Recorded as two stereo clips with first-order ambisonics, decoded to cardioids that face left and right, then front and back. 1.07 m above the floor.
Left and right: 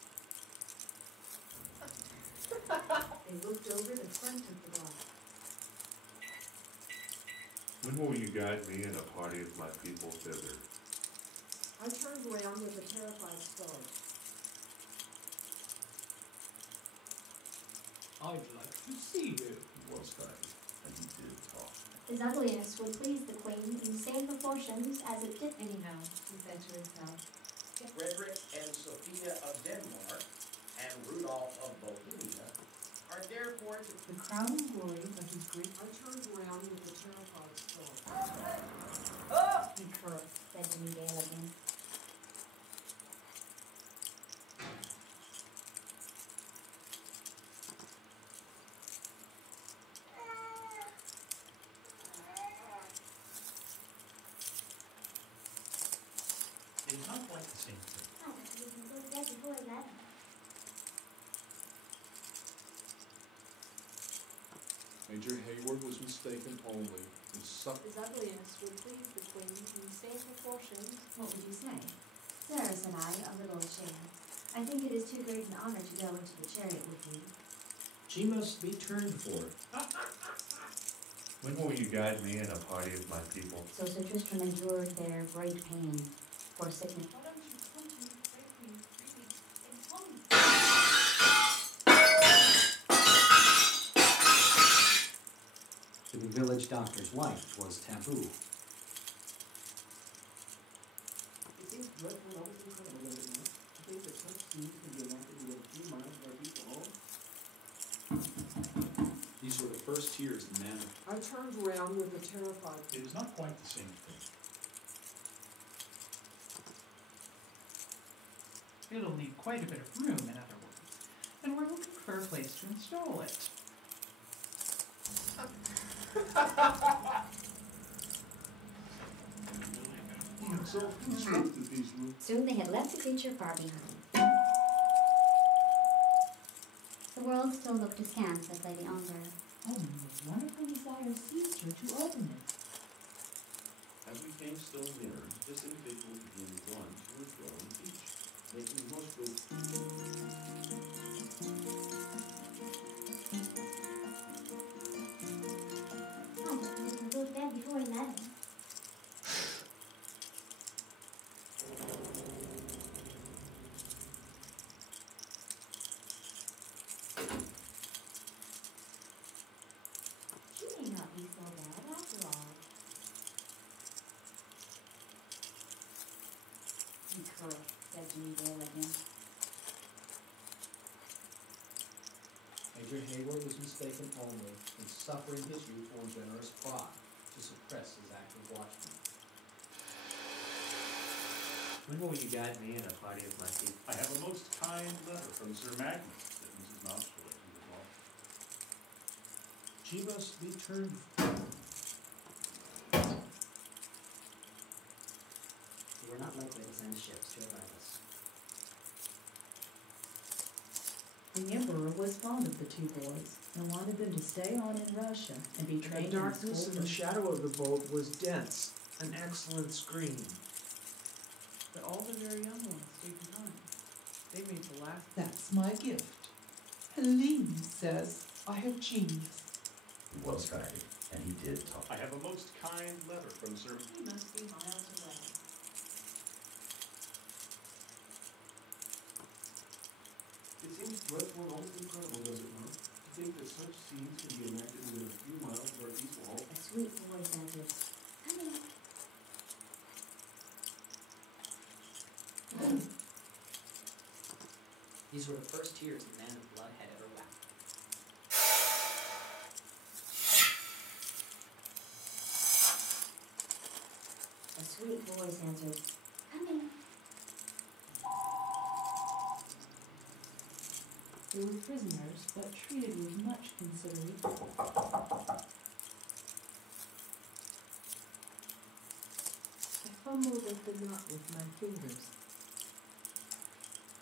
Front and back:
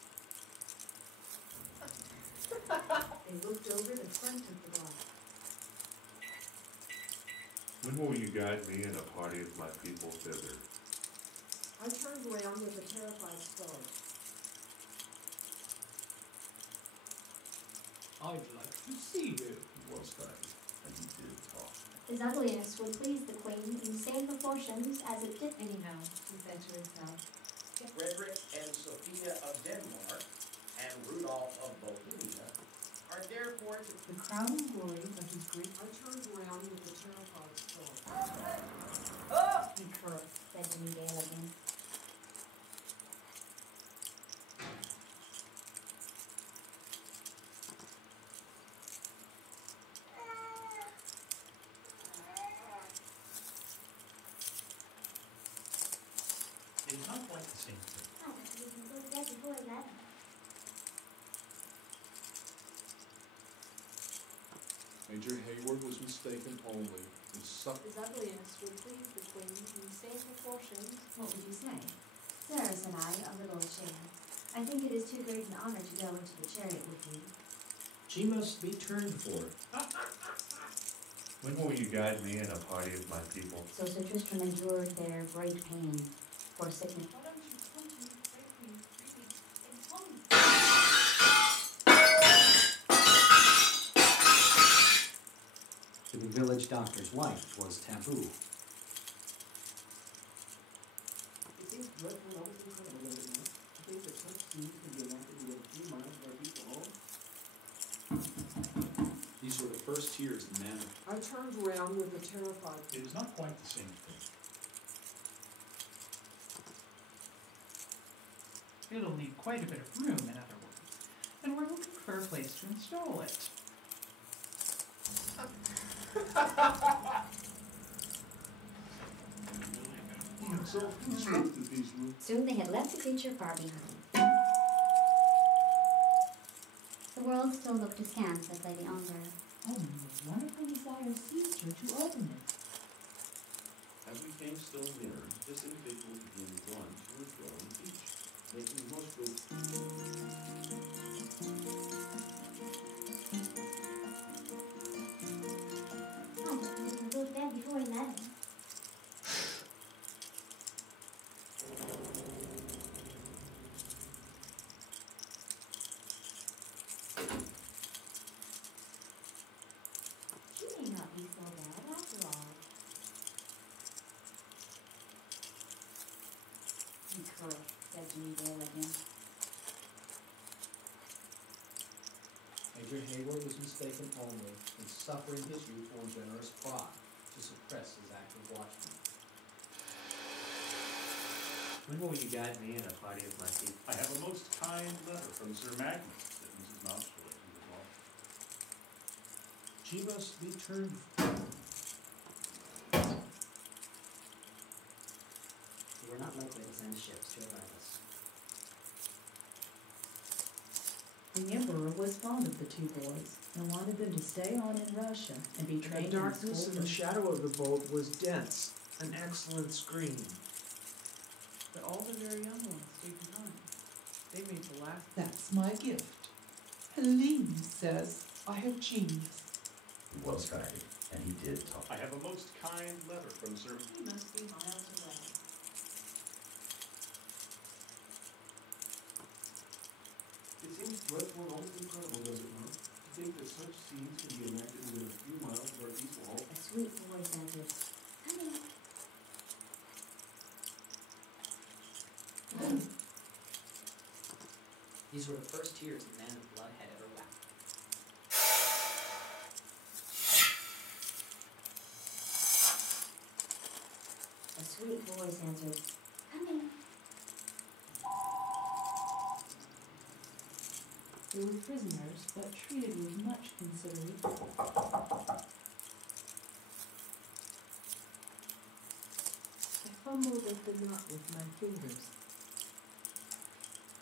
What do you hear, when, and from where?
1.5 s laughter: 55° right, 1.4 m
3.2 s a woman speaking: 30° right, 1.6 m
6.2 s a microwave: 65° right, 1.5 m
7.8 s a man speaking: 25° right, 1.0 m
11.8 s a woman speaking: 80° right, 0.9 m
18.2 s a man speaking: 65° left, 0.6 m
19.7 s a man speaking: 95° right, 0.8 m
22.1 s a woman speaking: 50° right, 1.5 m
25.6 s a woman speaking: 5° right, 1.3 m
27.9 s a man speaking: 160° left, 0.9 m
34.1 s a woman speaking: 30° right, 1.4 m
35.8 s a woman speaking: 50° right, 1.3 m
38.1 s a shout: 135° right, 0.6 m
39.8 s a woman speaking: 15° right, 1.4 m
44.6 s a gunshot: 5° right, 1.3 m
50.0 s a cat meowing: 20° left, 1.3 m
56.9 s a man speaking: 25° right, 1.9 m
58.2 s a woman speaking: 55° left, 0.9 m
65.1 s a man speaking: 145° right, 0.5 m
67.8 s a woman speaking: 90° right, 0.6 m
71.2 s a woman speaking: 45° right, 1.3 m
78.1 s a man speaking: 40° left, 1.0 m
79.7 s laughter: 10° left, 1.2 m
81.4 s a man speaking: 135° right, 0.7 m
83.7 s a woman speaking: 25° right, 1.6 m
87.1 s a woman speaking: 55° left, 1.2 m
90.3 s breaking glass: straight ahead, 0.7 m
96.1 s a man speaking: 25° left, 0.6 m
101.6 s a man speaking: 40° right, 1.0 m
108.1 s tapping: 75° right, 1.6 m
109.4 s a man speaking: 135° left, 0.5 m
111.1 s a woman speaking: 40° left, 0.8 m
112.9 s a man speaking: 40° right, 1.6 m
118.9 s a woman speaking: 45° left, 0.6 m
125.0 s laughter: 75° right, 1.5 m
130.4 s a man speaking: 45° right, 1.2 m
132.2 s a woman speaking: 105° right, 0.7 m
134.1 s a guitar: 50° right, 1.5 m
137.2 s a woman speaking: 135° right, 0.7 m
139.6 s a woman speaking: 70° left, 0.9 m
144.1 s a man speaking: 35° left, 1.0 m
149.5 s a guitar: 45° left, 0.6 m
156.4 s a woman speaking: 25° left, 1.2 m
159.2 s breathing: 55° right, 1.5 m
161.6 s an explosion: 105° right, 0.7 m
167.2 s a thud: 170° right, 0.7 m
170.5 s a woman speaking: 5° left, 1.0 m
177.1 s a woman speaking: 10° left, 0.7 m
182.7 s a man speaking: 10° left, 1.2 m
189.7 s a hair dryer: 115° right, 0.7 m
191.9 s a man speaking: 75° left, 0.6 m
193.9 s a man speaking: 25° left, 0.8 m
199.8 s a man speaking: 70° left, 0.8 m
201.2 s a door slam: 70° left, 0.6 m
206.0 s a man speaking: 35° left, 0.7 m
211.3 s a woman speaking: 65° left, 0.8 m
215.8 s a woman speaking: 10° right, 0.6 m
221.7 s a woman speaking: 145° left, 0.5 m
225.2 s a woman speaking: 150° left, 0.6 m
230.1 s a man speaking: 25° right, 1.8 m
231.9 s a man speaking: 115° right, 0.8 m
233.9 s a woman speaking: 20° right, 1.4 m
240.6 s a man speaking: 55° left, 1.3 m
246.5 s a woman speaking: 15° right, 0.9 m
252.5 s a whoosh: 15° right, 1.9 m
255.1 s a man speaking: 85° right, 0.7 m
258.3 s a whoosh: 70° right, 1.4 m
264.6 s a woman speaking: 40° right, 1.4 m
267.9 s a phone ringing: 60° left, 1.2 m
271.3 s a woman speaking: 80° right, 0.9 m
274.2 s knocking: 20° right, 1.4 m
279.8 s a woman speaking: 40° right, 0.9 m